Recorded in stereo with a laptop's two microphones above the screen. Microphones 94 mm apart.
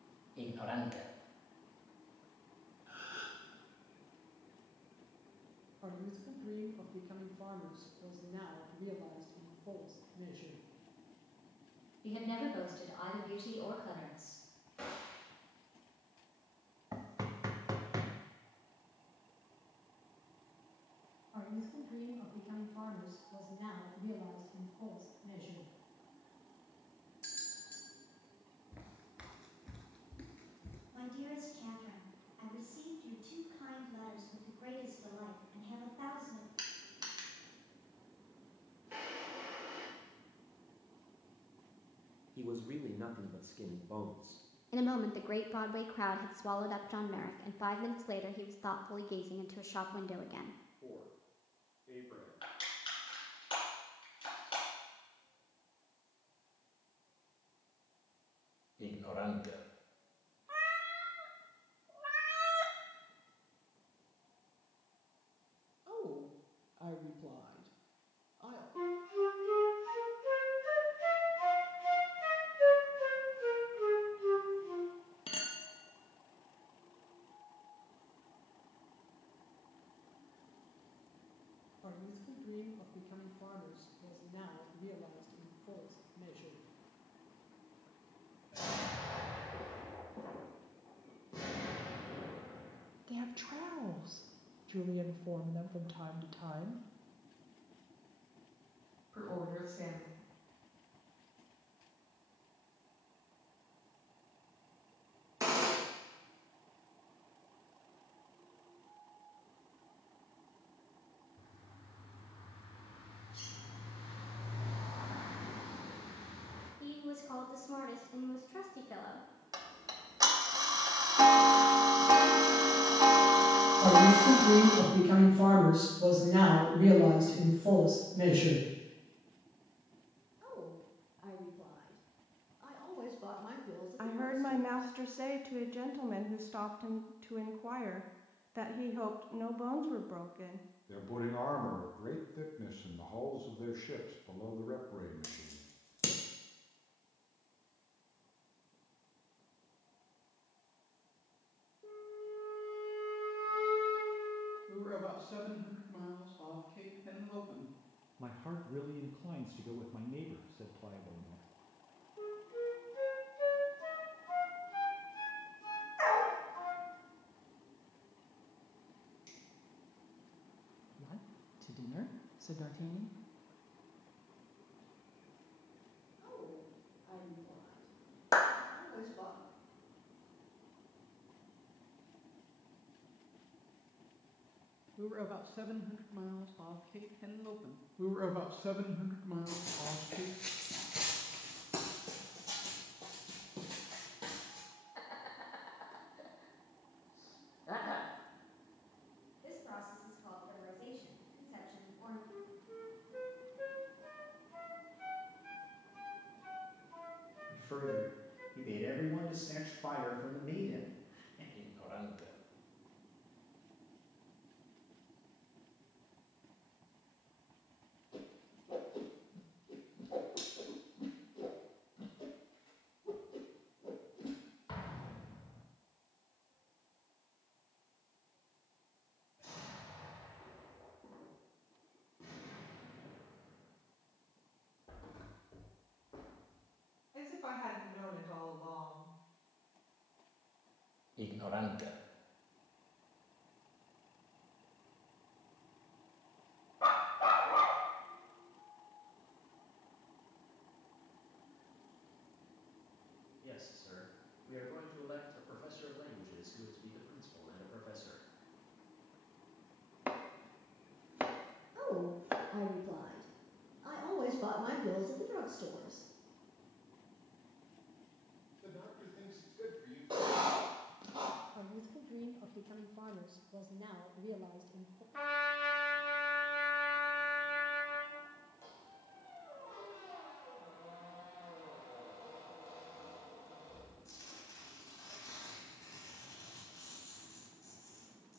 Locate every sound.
0.4 s a man speaking: 5° right (ahead or behind), 1.6 m
2.9 s a gasp: 20° right (ahead or behind), 1.0 m
5.8 s a woman speaking: 50° right (ahead or behind), 1.1 m
12.0 s a woman speaking: 80° left, 1.4 m
14.8 s a gunshot: 10° left (ahead or behind), 1.5 m
16.9 s knocking: 40° right (ahead or behind), 0.6 m
21.3 s a woman speaking: 65° right (ahead or behind), 2.5 m
27.2 s a bell: 20° left (ahead or behind), 1.3 m
28.7 s footsteps: 25° right (ahead or behind), 1.0 m; by 30.8 s 25° left (ahead or behind), 1.3 m
30.9 s a woman speaking: 80° right, 2.5 m
36.6 s crushing: 45° right (ahead or behind), 1.2 m
38.9 s a drawer: 20° right (ahead or behind), 1.7 m
42.4 s a man speaking: 20° right (ahead or behind), 0.6 m
44.7 s a woman speaking: 35° left (ahead or behind), 0.6 m
50.8 s a man speaking: 20° left (ahead or behind), 1.2 m
52.4 s crushing: 65° left (ahead or behind), 2.5 m
58.8 s a man speaking: 40° left (ahead or behind), 1.0 m
60.5 s a cat meowing: 25° right (ahead or behind), 0.5 m
65.9 s a woman speaking: 70° right (ahead or behind), 0.7 m
68.8 s a flute: 25° right (ahead or behind), 2.0 m
75.3 s a clink: 75° left (ahead or behind), 0.6 m
81.8 s a woman speaking: 80° left, 0.9 m
88.5 s an explosion: 40° left (ahead or behind), 1.4 m
93.1 s a woman speaking: 55° right (ahead or behind), 0.5 m
99.1 s a woman speaking: 30° right (ahead or behind), 1.9 m
105.4 s a gunshot: 35° right (ahead or behind), 0.9 m
111.4 s a bird: 70° left (ahead or behind), 1.0 m
116.8 s a woman speaking: 30° left (ahead or behind), 0.9 m
119.5 s ticking: 40° right (ahead or behind), 0.7 m
123.8 s a woman speaking: 60° right (ahead or behind), 2.5 m
130.4 s a woman speaking: 15° right (ahead or behind), 1.4 m
134.0 s a woman speaking: 25° right (ahead or behind), 0.7 m
140.9 s a man speaking: 40° left (ahead or behind), 0.8 m
145.2 s scissors: 30° left (ahead or behind), 1.1 m
151.8 s a flute: 70° left (ahead or behind), 2.5 m
154.7 s a man speaking: 20° left (ahead or behind), 1.9 m
158.2 s a man speaking: 25° right (ahead or behind), 0.7 m
162.2 s a flute: 45° left (ahead or behind), 0.9 m
166.0 s a dog barking: 25° left (ahead or behind), 2.0 m
169.3 s a finger snap: 50° left (ahead or behind), 1.4 m
171.0 s a woman speaking: 35° left (ahead or behind), 0.6 m
176.2 s a woman speaking: 45° left (ahead or behind), 1.8 m
178.3 s a clap: 40° left (ahead or behind), 1.0 m
185.0 s a man speaking: 20° right (ahead or behind), 0.7 m
188.0 s a man speaking: 20° right (ahead or behind), 0.7 m
189.5 s running footsteps: 35° left (ahead or behind), 1.2 m; by 194.7 s 60° right (ahead or behind), 2.5 m
194.9 s laughter: 25° left (ahead or behind), 0.9 m
199.4 s a woman speaking: 85° left, 2.5 m
202.3 s a flute: 5° right (ahead or behind), 0.7 m
207.5 s a man speaking: 20° left (ahead or behind), 1.2 m
211.5 s a man speaking: 5° right (ahead or behind), 1.0 m
218.1 s a whoosh: 60° left (ahead or behind), 1.7 m
224.7 s an explosion: 50° left (ahead or behind), 0.9 m
229.4 s an explosion: 25° left (ahead or behind), 1.3 m
234.9 s a thud: 65° left (ahead or behind), 1.9 m
237.1 s a woman speaking: 70° left (ahead or behind), 1.5 m
241.2 s a man speaking: 45° right (ahead or behind), 0.7 m
246.8 s a dog barking: 45° left (ahead or behind), 0.7 m
253.4 s a man speaking: 50° left (ahead or behind), 1.9 m
260.1 s chopping: 20° right (ahead or behind), 0.5 m
261.8 s a woman speaking: 45° right (ahead or behind), 0.9 m
268.6 s a man speaking: 30° left (ahead or behind), 2.5 m
270.1 s writing: 55° right (ahead or behind), 0.9 m
271.6 s a woman speaking: 55° right (ahead or behind), 0.6 m
275.1 s a trumpet: centre (ahead or behind), 1.1 m
278.6 s a squeak: 25° left (ahead or behind), 1.5 m
284.1 s tearing paper: 40° left (ahead or behind), 1.6 m